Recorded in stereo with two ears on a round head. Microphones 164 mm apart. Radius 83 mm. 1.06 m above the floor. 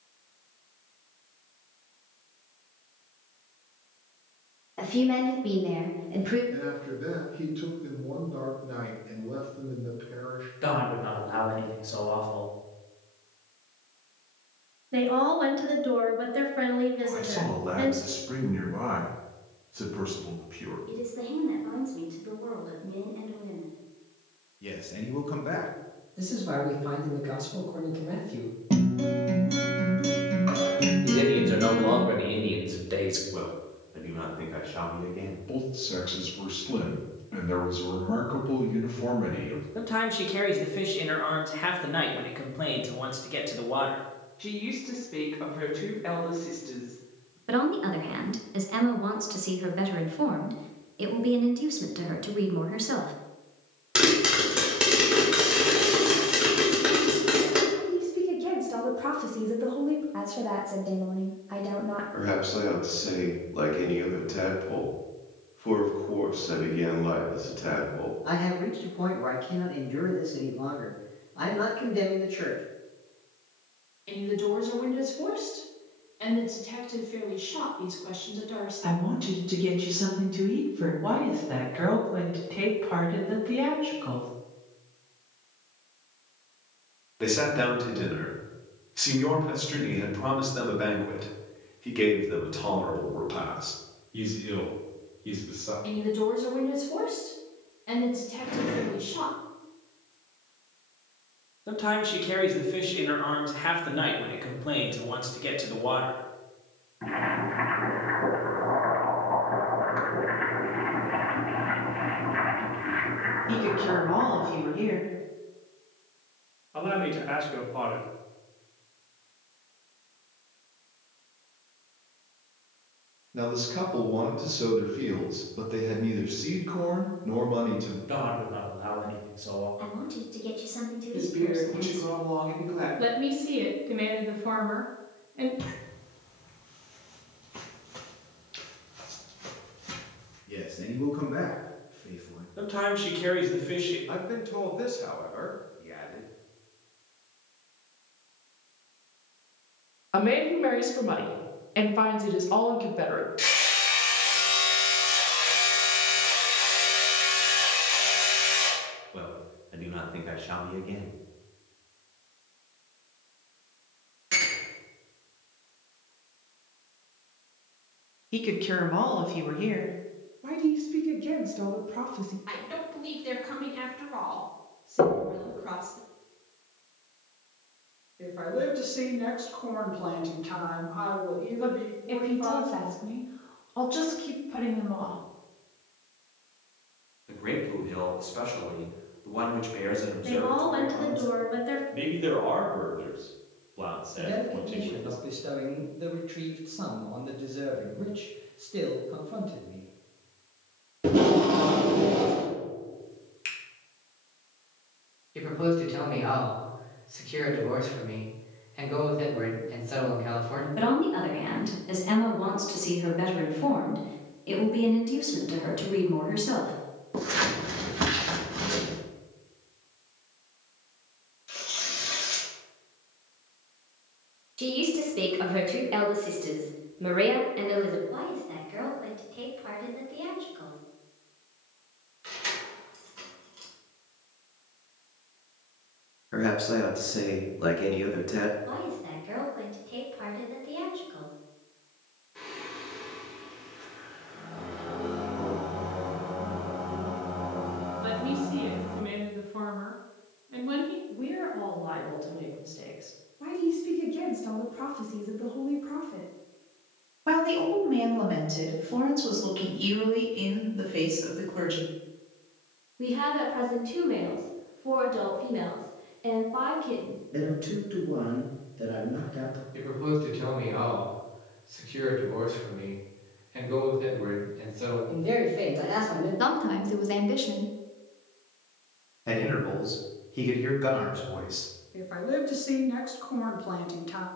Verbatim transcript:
A few men had been there and proved And after that, he took them one dark night and left them in the parish God would not allow anything so awful. They all went to the door with their friendly "I saw visitor, a lad and at the spring near by," said Percival the Pure. "It is the hand that binds me to the world of men and women." Yes, and he will come back. This is why we find in the Gospel according to Matthew. These Indians are no longer the Indians of days. Well, I do not think I shall be again. Both sexes were slim, and there was a remarkable uniformity of Sometimes she carries the fish in her arms half the night when it complains and wants to get to the water. She used to speak of her two elder sisters. But on the other hand, as Emma wants to see her better informed, it will be an inducement to her to read more herself. How can you speak against all the prophecies of the Holy... As for that, said Dame Mourning, I doubt not. Perhaps I ought to say, like any other tadpole. For of course I began life as a tadpole. I have reached a point where I cannot endure this any longer. I am not condemning the church. Any of the doors or windows forced? And the detective fairly shot these questions at Darcy. I wanted to get you something to eat first. Why is that girl going to take part in the theatricals? They sat down to dinner. Signor Pastrini had promised them a banquet. He gave them a tolerable repast. He's ill. He's beside. Any of the doors or windows forced? And the detective fairly shot. Sometimes she carries the fish in her arms half the night when it complains and wants to get to the water. He could cure them all if he were here. Allow me to ask your pardon. Now this couple wanted to sow their fields, but they had neither seed corn nor money to... God would not allow anything so awful. I wanted to get you something to eat first. We should go along and be glad. Let me see it, demanded the farmer. And... Yes, and he will come back, faithfully. Sometimes she carries the fish... I've been told this, however, he added. A man who marries for money and finds it is all in Confederate. Well, I do not think I shall be again. He could cure them all if he were here. Why do you speak against all the prophecy? I don't believe they're coming after all. Cinderella crossed the... If I live to see next corn planting time, I will either but be forty-five... If he does ask me, I'll just keep putting them off. The great Blue Hill, especially, the one which bears an observatory. They all went to the door with their... Maybe there are burglars, Blount said, the delicate mission of his... bestowing the retrieved sum on the deserving rich still confronted me. He proposed to tell me all, secure a divorce for me, and go with Edward and settle in California. But on the other hand, as Emma wants to see her better informed, it will be an inducement to her to read more herself. She used to speak of her two elder sisters, Maria and Elizabeth. Why is that girl going to take part in the theatricals? Perhaps I ought to say, like any other tad... Why is that girl going to take part in the theatricals? Let me see it, demanded the farmer. And when he... We're all liable to make mistakes. Why do you speak against all the prophecies of the Holy Prophet? While the old man lamented, Florence was looking eerily in the face of the clergyman. We have at present two males, four adult females, and five kittens. There are two to one that are knocked out. He proposed to tell me all, secure a divorce for me, and go with Edward and settle... In very faith, I asked my mistress... Sometimes it was ambition. At intervals, he could hear Gunnar's voice. If I live to see next corn planting time...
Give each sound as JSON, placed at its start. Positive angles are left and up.
{"t": 4.8, "sound": "a woman speaking", "side_deg": 15, "distance_m": 1.7}
{"t": 6.5, "sound": "a man speaking", "side_deg": -30, "distance_m": 0.9}
{"t": 10.6, "sound": "a man speaking", "side_deg": 65, "distance_m": 1.5}
{"t": 14.9, "sound": "a woman speaking", "side_deg": -65, "distance_m": 0.8}
{"t": 17.0, "sound": "a man speaking", "side_deg": -10, "distance_m": 0.7}
{"t": 20.9, "sound": "a woman speaking", "side_deg": -75, "distance_m": 1.6}
{"t": 24.6, "sound": "a man speaking", "side_deg": 35, "distance_m": 0.6}
{"t": 26.2, "sound": "a man speaking", "side_deg": -20, "distance_m": 1.8}
{"t": 28.7, "sound": "a guitar", "side_deg": -35, "distance_m": 0.9}
{"t": 31.0, "sound": "a man speaking", "side_deg": -20, "distance_m": 0.7}
{"t": 33.3, "sound": "a man speaking", "side_deg": -15, "distance_m": 0.8}
{"t": 35.5, "sound": "a man speaking", "side_deg": 30, "distance_m": 1.5}
{"t": 39.8, "sound": "a man speaking", "side_deg": 15, "distance_m": 0.6}
{"t": 44.4, "sound": "a woman speaking", "side_deg": 0, "distance_m": 0.8}
{"t": 47.5, "sound": "a woman speaking", "side_deg": -75, "distance_m": 0.6}
{"t": 54.0, "sound": "a pop", "side_deg": -5, "distance_m": 0.9}
{"t": 57.7, "sound": "a woman speaking", "side_deg": -20, "distance_m": 0.8}
{"t": 60.1, "sound": "a woman speaking", "side_deg": -10, "distance_m": 0.5}
{"t": 62.1, "sound": "a man speaking", "side_deg": 40, "distance_m": 1.2}
{"t": 68.2, "sound": "a man speaking", "side_deg": 75, "distance_m": 1.1}
{"t": 74.1, "sound": "a woman speaking", "side_deg": 40, "distance_m": 1.9}
{"t": 78.8, "sound": "a woman speaking", "side_deg": -25, "distance_m": 0.8}
{"t": 81.0, "sound": "a woman speaking", "side_deg": -15, "distance_m": 2.0}
{"t": 87.2, "sound": "a man speaking", "side_deg": 0, "distance_m": 1.4}
{"t": 94.1, "sound": "a man speaking", "side_deg": -20, "distance_m": 1.6}
{"t": 95.8, "sound": "a woman speaking", "side_deg": 45, "distance_m": 0.8}
{"t": 98.4, "sound": "a drawer", "side_deg": 45, "distance_m": 0.6}
{"t": 101.7, "sound": "a man speaking", "side_deg": 25, "distance_m": 0.8}
{"t": 107.0, "sound": "boiling", "side_deg": 0, "distance_m": 2.0}
{"t": 113.5, "sound": "a woman speaking", "side_deg": 40, "distance_m": 0.9}
{"t": 116.7, "sound": "a man speaking", "side_deg": -5, "distance_m": 1.3}
{"t": 123.3, "sound": "a man speaking", "side_deg": -40, "distance_m": 0.9}
{"t": 128.1, "sound": "a man speaking", "side_deg": -45, "distance_m": 1.1}
{"t": 129.8, "sound": "a woman speaking", "side_deg": 25, "distance_m": 1.6}
{"t": 131.1, "sound": "a woman speaking", "side_deg": -40, "distance_m": 1.5}
{"t": 133.0, "sound": "a woman speaking", "side_deg": -50, "distance_m": 0.9}
{"t": 135.6, "sound": "footsteps", "side_deg": 30, "distance_m": 1.3}
{"t": 140.5, "sound": "a man speaking", "side_deg": 65, "distance_m": 1.0}
{"t": 142.6, "sound": "a man speaking", "side_deg": 5, "distance_m": 1.3}
{"t": 144.1, "sound": "a man speaking", "side_deg": 60, "distance_m": 1.0}
{"t": 150.1, "sound": "a woman speaking", "side_deg": 45, "distance_m": 0.7}
{"t": 153.4, "sound": "hammering", "side_deg": 55, "distance_m": 0.8}
{"t": 159.1, "sound": "a man speaking", "side_deg": -35, "distance_m": 0.7}
{"t": 164.3, "sound": "a clink", "side_deg": -75, "distance_m": 1.5}
{"t": 168.3, "sound": "a woman speaking", "side_deg": 40, "distance_m": 0.6}
{"t": 170.4, "sound": "a woman speaking", "side_deg": -45, "distance_m": 0.5}
{"t": 172.5, "sound": "a woman speaking", "side_deg": -5, "distance_m": 1.1}
{"t": 175.0, "sound": "knocking", "side_deg": 55, "distance_m": 0.9}
{"t": 178.2, "sound": "a woman speaking", "side_deg": -10, "distance_m": 1.7}
{"t": 181.6, "sound": "a woman speaking", "side_deg": 10, "distance_m": 1.0}
{"t": 187.3, "sound": "a man speaking", "side_deg": 60, "distance_m": 1.4}
{"t": 190.2, "sound": "a woman speaking", "side_deg": 60, "distance_m": 1.3}
{"t": 191.9, "sound": "a man speaking", "side_deg": -40, "distance_m": 0.8}
{"t": 194.2, "sound": "a man speaking", "side_deg": -35, "distance_m": 0.7}
{"t": 201.0, "sound": "tape being pulled", "side_deg": -45, "distance_m": 0.7}
{"t": 203.4, "sound": "a finger snap", "side_deg": 55, "distance_m": 0.8}
{"t": 205.3, "sound": "a man speaking", "side_deg": 5, "distance_m": 1.4}
{"t": 210.8, "sound": "a woman speaking", "side_deg": 40, "distance_m": 1.4}
{"t": 217.1, "sound": "scissors", "side_deg": -70, "distance_m": 0.7}
{"t": 221.5, "sound": "tearing paper", "side_deg": 60, "distance_m": 1.2}
{"t": 224.6, "sound": "a woman speaking", "side_deg": -30, "distance_m": 0.9}
{"t": 228.1, "sound": "a woman speaking", "side_deg": -40, "distance_m": 1.9}
{"t": 232.2, "sound": "keys jangling", "side_deg": -85, "distance_m": 1.4}
{"t": 236.3, "sound": "a man speaking", "side_deg": 65, "distance_m": 0.6}
{"t": 238.7, "sound": "a woman speaking", "side_deg": -70, "distance_m": 1.9}
{"t": 242.3, "sound": "singing", "side_deg": 5, "distance_m": 1.3}
{"t": 248.0, "sound": "a woman speaking", "side_deg": -75, "distance_m": 1.0}
{"t": 251.1, "sound": "a woman speaking", "side_deg": 35, "distance_m": 1.0}
{"t": 253.4, "sound": "a woman speaking", "side_deg": 35, "distance_m": 1.4}
{"t": 257.3, "sound": "a woman speaking", "side_deg": -30, "distance_m": 1.6}
{"t": 263.0, "sound": "a woman speaking", "side_deg": -45, "distance_m": 1.1}
{"t": 267.3, "sound": "a man speaking", "side_deg": -50, "distance_m": 1.8}
{"t": 269.7, "sound": "a man speaking", "side_deg": -50, "distance_m": 2.0}
{"t": 275.1, "sound": "a man speaking", "side_deg": -25, "distance_m": 1.9}
{"t": 276.4, "sound": "a woman speaking", "side_deg": 65, "distance_m": 0.6}
{"t": 279.3, "sound": "a man speaking", "side_deg": 20, "distance_m": 0.9}
{"t": 281.9, "sound": "a woman speaking", "side_deg": 65, "distance_m": 0.9}